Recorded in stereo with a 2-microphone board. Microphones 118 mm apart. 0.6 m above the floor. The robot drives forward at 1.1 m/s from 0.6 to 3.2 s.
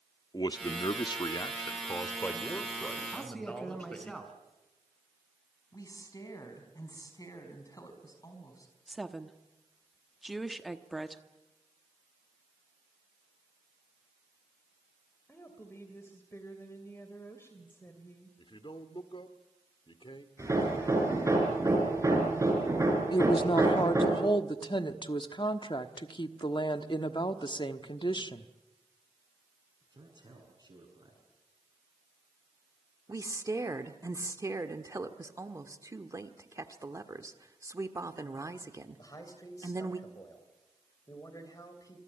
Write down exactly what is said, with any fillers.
Was the nervous reaction caused by your fright? I'll see after them myself. We stared and stared until it was almost... Seven. Jewish egg bread. I don't believe this is bigger than any other ocean, said he. If you don't look up, you can't. It was not hard to hold the tenant to his contract to keep the land in about the same condition. We stared and stared until it was almost too late to catch the levers, sweep off and rise again. The high street and then we... oil. We wondered how people...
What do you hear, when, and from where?
0.3 s a man speaking: 35° left (ahead or behind), 0.9 m; by 4.1 s 10° left (ahead or behind), 2.5 m
3.1 s a man speaking: centre (ahead or behind), 4.5 m
5.7 s a woman speaking: 30° left (ahead or behind), 5 m
8.9 s a woman speaking: centre (ahead or behind), 1.0 m
15.3 s a woman speaking: 20° left (ahead or behind), 2.5 m
18.4 s a man speaking: 45° left (ahead or behind), 1.7 m
20.4 s hammering: 25° right (ahead or behind), 6 m
23.1 s a woman speaking: 40° left (ahead or behind), 1.1 m
29.8 s a man speaking: 40° right (ahead or behind), 7.5 m
33.1 s a woman speaking: 30° right (ahead or behind), 1.2 m
39.0 s a man speaking: 30° left (ahead or behind), 3.5 m